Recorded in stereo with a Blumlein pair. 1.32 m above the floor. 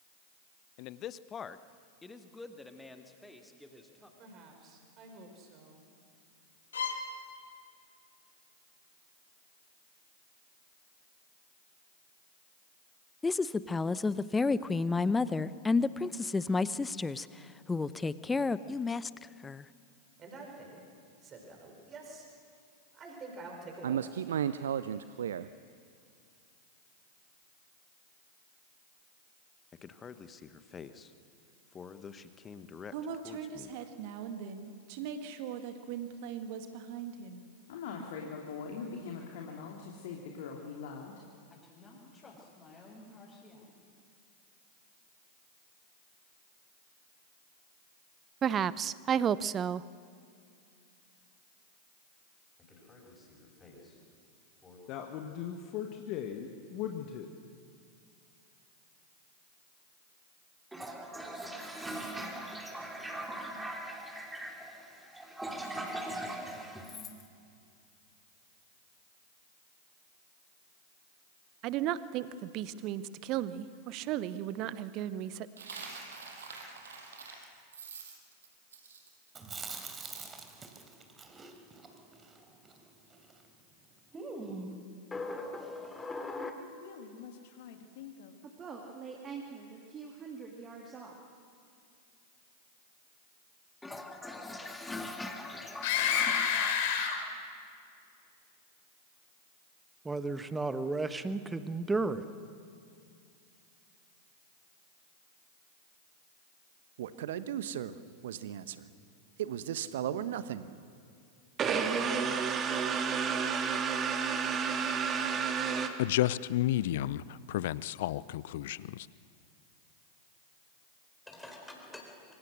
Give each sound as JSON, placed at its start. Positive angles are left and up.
{"t": 0.8, "sound": "a man speaking", "azimuth_deg": 45, "distance_m": 0.6}
{"t": 4.2, "sound": "a woman speaking", "azimuth_deg": -35, "distance_m": 5.5}
{"t": 6.7, "sound": "a violin", "azimuth_deg": 70, "distance_m": 2.5}
{"t": 13.2, "sound": "a woman speaking", "azimuth_deg": 10, "distance_m": 0.7}
{"t": 18.7, "sound": "a woman speaking", "azimuth_deg": 15, "distance_m": 0.6}
{"t": 20.2, "sound": "a man speaking", "azimuth_deg": -25, "distance_m": 5.5}
{"t": 23.8, "sound": "a man speaking", "azimuth_deg": -65, "distance_m": 0.6}
{"t": 29.7, "sound": "a man speaking", "azimuth_deg": 20, "distance_m": 1.3}
{"t": 32.9, "sound": "a woman speaking", "azimuth_deg": -50, "distance_m": 2.0}
{"t": 37.7, "sound": "a woman speaking", "azimuth_deg": 55, "distance_m": 2.5}
{"t": 41.5, "sound": "a woman speaking", "azimuth_deg": 20, "distance_m": 6.0}
{"t": 48.4, "sound": "a woman speaking", "azimuth_deg": -25, "distance_m": 0.6}
{"t": 52.6, "sound": "a man speaking", "azimuth_deg": 15, "distance_m": 7.0}
{"t": 54.9, "sound": "a man speaking", "azimuth_deg": 40, "distance_m": 1.6}
{"t": 60.7, "sound": "a toilet flushing", "azimuth_deg": -5, "distance_m": 3.0}
{"t": 66.8, "sound": "keys jangling", "azimuth_deg": 25, "distance_m": 2.5}
{"t": 71.6, "sound": "a woman speaking", "azimuth_deg": -40, "distance_m": 0.9}
{"t": 75.6, "sound": "a dropped coin", "azimuth_deg": -65, "distance_m": 4.0}
{"t": 79.3, "sound": "chewing", "azimuth_deg": -20, "distance_m": 2.5}
{"t": 85.1, "sound": "a dropped coin", "azimuth_deg": 10, "distance_m": 2.0}
{"t": 86.6, "sound": "a woman speaking", "azimuth_deg": 50, "distance_m": 3.0}
{"t": 88.4, "sound": "a woman speaking", "azimuth_deg": -25, "distance_m": 2.5}
{"t": 93.8, "sound": "a toilet flushing", "azimuth_deg": 5, "distance_m": 2.0}
{"t": 95.8, "sound": "a scream", "azimuth_deg": 50, "distance_m": 5.0}
{"t": 100.0, "sound": "a man speaking", "azimuth_deg": -10, "distance_m": 1.2}
{"t": 107.0, "sound": "a man speaking", "azimuth_deg": -55, "distance_m": 1.1}
{"t": 111.6, "sound": "a blender", "azimuth_deg": -25, "distance_m": 1.9}
{"t": 116.0, "sound": "a man speaking", "azimuth_deg": 55, "distance_m": 0.6}
{"t": 121.3, "sound": "dishes clattering", "azimuth_deg": 5, "distance_m": 4.0}